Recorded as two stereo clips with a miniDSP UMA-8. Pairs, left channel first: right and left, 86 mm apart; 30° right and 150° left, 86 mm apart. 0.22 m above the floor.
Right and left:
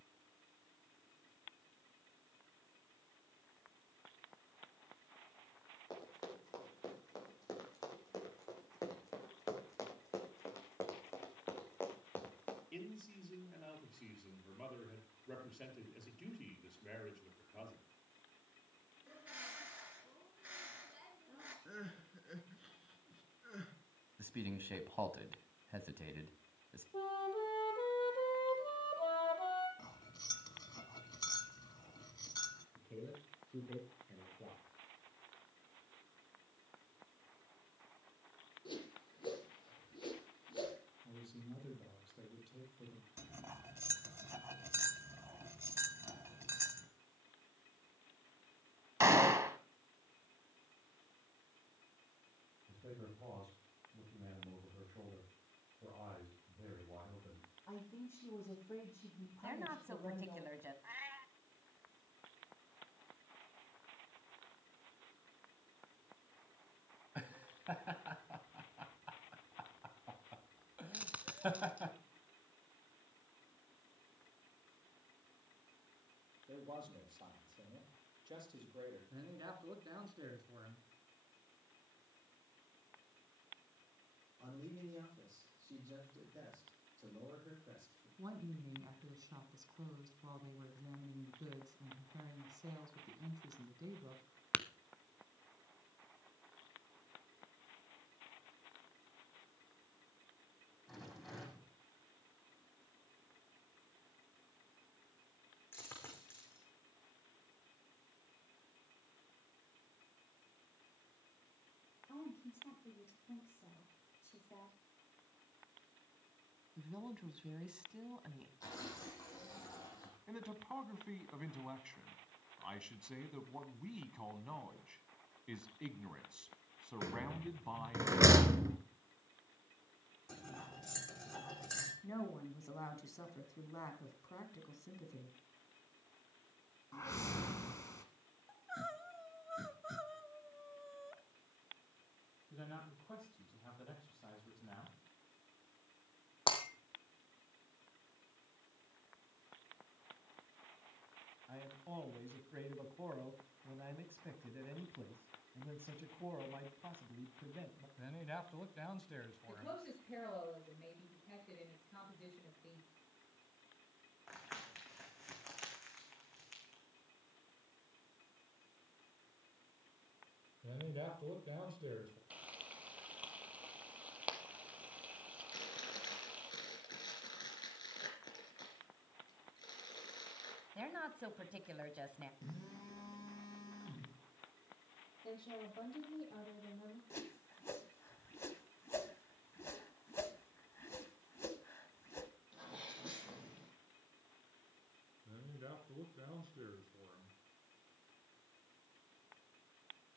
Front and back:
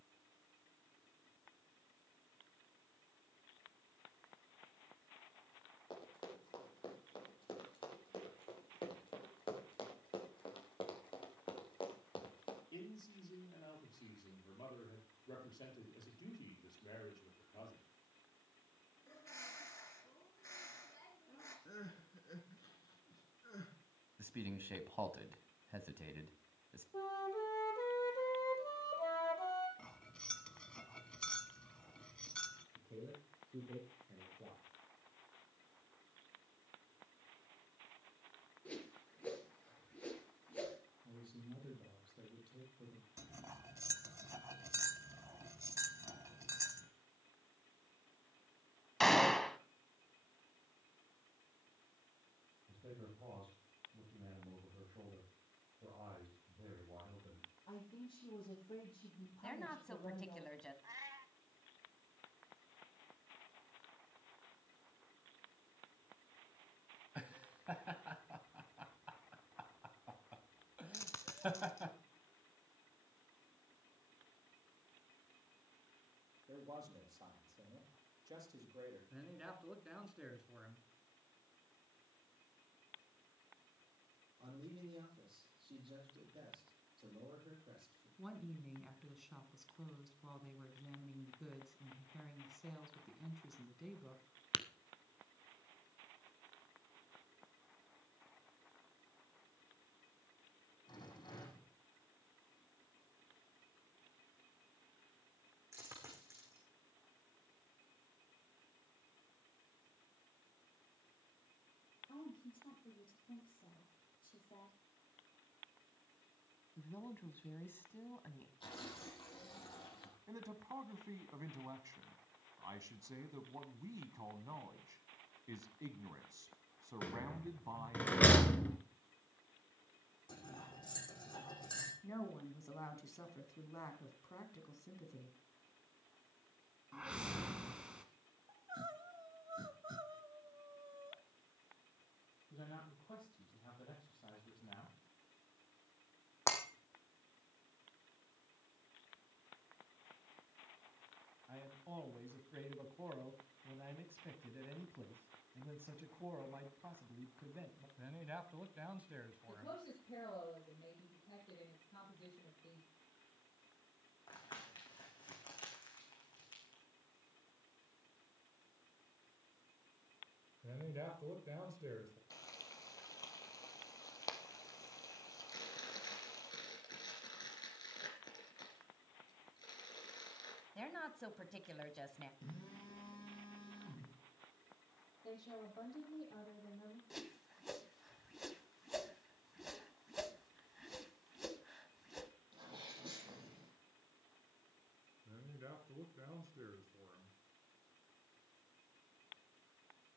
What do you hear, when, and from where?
5.9 s running footsteps: 50° right, 6.5 m; by 12.6 s 20° right, 3 m
12.7 s a man speaking: 5° right, 5.5 m
19.1 s a bird: 15° left, 3.5 m
21.6 s crying: 10° left, 1.9 m
24.2 s a man speaking: 120° left, 1.2 m
26.9 s a flute: 70° right, 2.5 m
29.8 s cutlery clinking: 105° right, 1.1 m
32.8 s a man speaking: 165° right, 3.5 m
38.6 s a whoosh: 105° right, 4 m
41.0 s a man speaking: straight behind, 5.5 m
43.2 s cutlery clinking: 125° left, 1.0 m
49.0 s a gunshot: 55° left, 0.8 m
52.7 s a man speaking: 130° left, 7 m
57.7 s a man speaking: 30° right, 7 m
59.4 s a woman speaking: 45° left, 1.5 m
60.8 s a cat meowing: 145° left, 0.6 m
67.2 s laughter: 115° left, 1.4 m
70.9 s a dropped coin: 20° left, 0.7 m
76.5 s a man speaking: 120° left, 4 m
79.1 s a man speaking: 70° left, 3 m
84.4 s a man speaking: 145° left, 9.5 m
88.2 s a woman speaking: 60° left, 2.5 m
94.5 s tapping: 20° right, 0.5 m
100.9 s a rattle: straight ahead, 6 m
105.7 s a dropped coin: 155° right, 6 m
112.1 s a woman speaking: 30° right, 6 m
116.8 s a woman speaking: 15° left, 1.3 m
118.6 s tearing paper: 45° right, 5.5 m
120.3 s a man speaking: 165° left, 1.4 m
127.0 s a rattle: 40° left, 1.3 m
130.3 s cutlery clinking: 10° right, 6.5 m
132.0 s a woman speaking: 60° right, 2.5 m
136.9 s a whoosh: 135° right, 1.7 m
138.5 s crying: 175° left, 0.8 m
142.5 s a man speaking: 5° right, 7 m
146.5 s breaking glass: 90° right, 1.7 m
151.5 s a man speaking: 120° left, 1.8 m
158.0 s a man speaking: 170° right, 1.0 m
159.5 s a woman speaking: 5° right, 5 m
164.3 s crumpling: 5° right, 3 m
170.6 s a man speaking: 105° left, 3.5 m
172.3 s frying: 15° left, 1.1 m
175.5 s chewing: 60° right, 3 m
180.8 s a woman speaking: 45° left, 1.1 m
182.4 s a phone buzzing: 50° right, 4 m
185.2 s a woman speaking: 60° right, 6.5 m
187.1 s a whoosh: 125° right, 0.9 m
192.5 s a sneeze: 170° left, 9 m
195.2 s a man speaking: 105° left, 3 m